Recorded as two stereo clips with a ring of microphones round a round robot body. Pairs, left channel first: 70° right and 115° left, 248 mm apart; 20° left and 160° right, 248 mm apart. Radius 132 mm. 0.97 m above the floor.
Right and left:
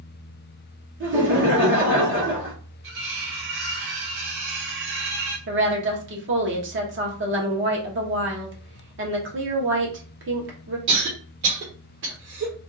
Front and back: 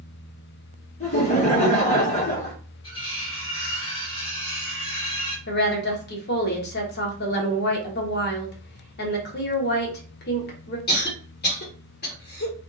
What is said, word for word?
The rather dusky foliage sets off the lemon white of the wild, and the clear white, pink...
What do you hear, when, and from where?
1.0 s laughter: 85° left, 1.2 m
2.8 s cutlery clinking: 95° left, 1.3 m
5.5 s a woman speaking: 70° left, 1.0 m
10.9 s a cough: 75° left, 1.3 m